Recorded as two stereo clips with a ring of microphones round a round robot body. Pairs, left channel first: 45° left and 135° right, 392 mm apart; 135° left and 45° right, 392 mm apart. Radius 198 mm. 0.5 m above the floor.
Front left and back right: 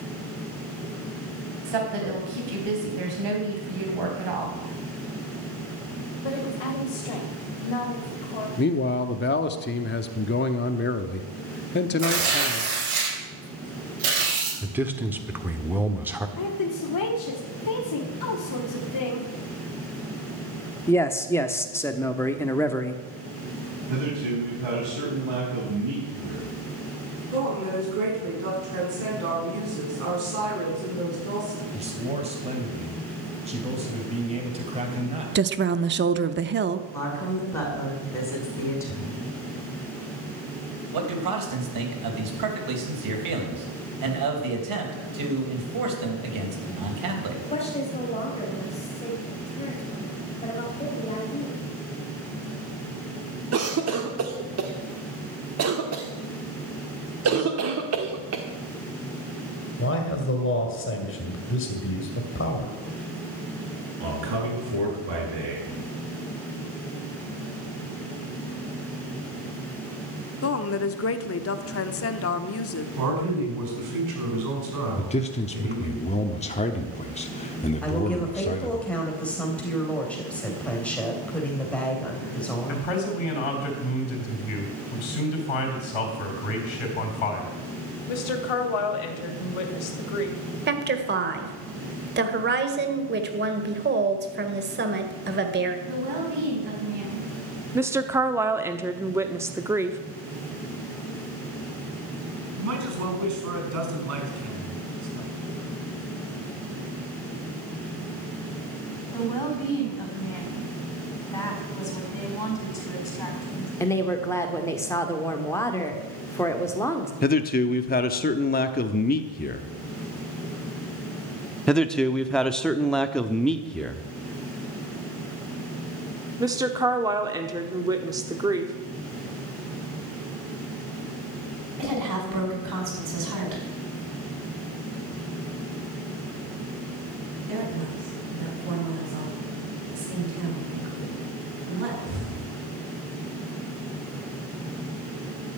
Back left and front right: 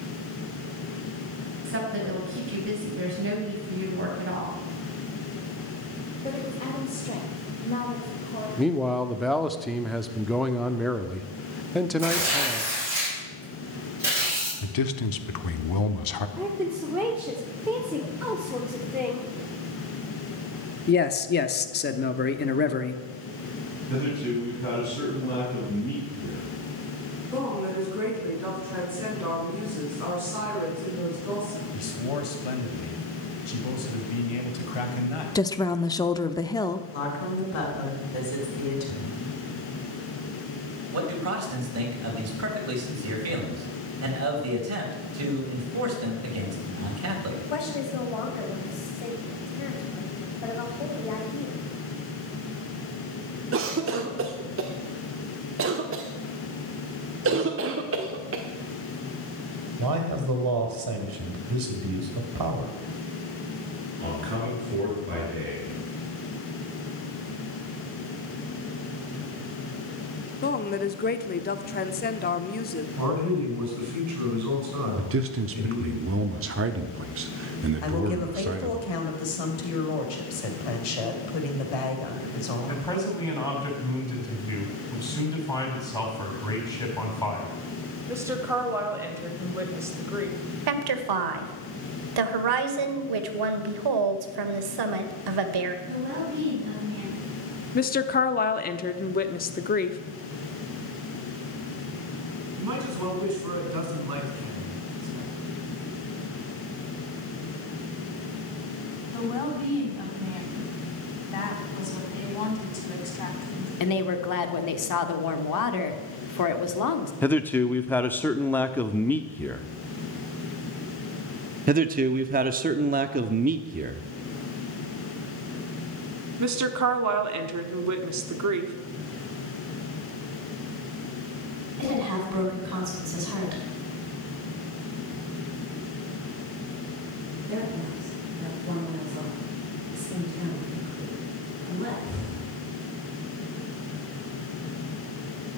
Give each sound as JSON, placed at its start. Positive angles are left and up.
{"t": 1.6, "sound": "a woman speaking", "azimuth_deg": -105, "distance_m": 3.0}
{"t": 6.2, "sound": "a woman speaking", "azimuth_deg": 60, "distance_m": 2.5}
{"t": 8.6, "sound": "a man speaking", "azimuth_deg": 45, "distance_m": 0.8}
{"t": 12.0, "sound": "tearing paper", "azimuth_deg": -130, "distance_m": 8.5}
{"t": 14.6, "sound": "a man speaking", "azimuth_deg": 140, "distance_m": 1.1}
{"t": 16.4, "sound": "a woman speaking", "azimuth_deg": 40, "distance_m": 1.8}
{"t": 20.9, "sound": "a man speaking", "azimuth_deg": 120, "distance_m": 0.9}
{"t": 23.9, "sound": "a man speaking", "azimuth_deg": -145, "distance_m": 5.5}
{"t": 27.3, "sound": "a woman speaking", "azimuth_deg": -130, "distance_m": 8.0}
{"t": 31.7, "sound": "a man speaking", "azimuth_deg": 150, "distance_m": 3.0}
{"t": 35.4, "sound": "a woman speaking", "azimuth_deg": -155, "distance_m": 0.7}
{"t": 36.9, "sound": "a woman speaking", "azimuth_deg": 130, "distance_m": 5.0}
{"t": 40.9, "sound": "a man speaking", "azimuth_deg": -95, "distance_m": 3.5}
{"t": 47.4, "sound": "a woman speaking", "azimuth_deg": 120, "distance_m": 3.5}
{"t": 53.5, "sound": "a cough", "azimuth_deg": -95, "distance_m": 1.1}
{"t": 59.8, "sound": "a man speaking", "azimuth_deg": -10, "distance_m": 2.0}
{"t": 64.0, "sound": "a man speaking", "azimuth_deg": -110, "distance_m": 7.5}
{"t": 70.4, "sound": "a woman speaking", "azimuth_deg": 80, "distance_m": 0.9}
{"t": 73.0, "sound": "a man speaking", "azimuth_deg": -95, "distance_m": 5.5}
{"t": 75.0, "sound": "a man speaking", "azimuth_deg": -15, "distance_m": 0.9}
{"t": 77.8, "sound": "a woman speaking", "azimuth_deg": 130, "distance_m": 3.0}
{"t": 82.7, "sound": "a man speaking", "azimuth_deg": 55, "distance_m": 4.0}
{"t": 88.1, "sound": "a woman speaking", "azimuth_deg": 40, "distance_m": 2.5}
{"t": 90.7, "sound": "a woman speaking", "azimuth_deg": -70, "distance_m": 1.7}
{"t": 95.8, "sound": "a woman speaking", "azimuth_deg": -110, "distance_m": 5.5}
{"t": 97.8, "sound": "a woman speaking", "azimuth_deg": 150, "distance_m": 0.8}
{"t": 102.6, "sound": "a man speaking", "azimuth_deg": -85, "distance_m": 5.0}
{"t": 109.1, "sound": "a woman speaking", "azimuth_deg": 125, "distance_m": 5.5}
{"t": 113.8, "sound": "a woman speaking", "azimuth_deg": 125, "distance_m": 1.5}
{"t": 117.2, "sound": "a man speaking", "azimuth_deg": 60, "distance_m": 0.8}
{"t": 121.7, "sound": "a man speaking", "azimuth_deg": -40, "distance_m": 0.7}
{"t": 126.4, "sound": "a woman speaking", "azimuth_deg": -60, "distance_m": 1.3}
{"t": 131.8, "sound": "a woman speaking", "azimuth_deg": -95, "distance_m": 5.5}
{"t": 137.4, "sound": "a woman speaking", "azimuth_deg": -110, "distance_m": 6.5}
{"t": 142.1, "sound": "an explosion", "azimuth_deg": -130, "distance_m": 9.0}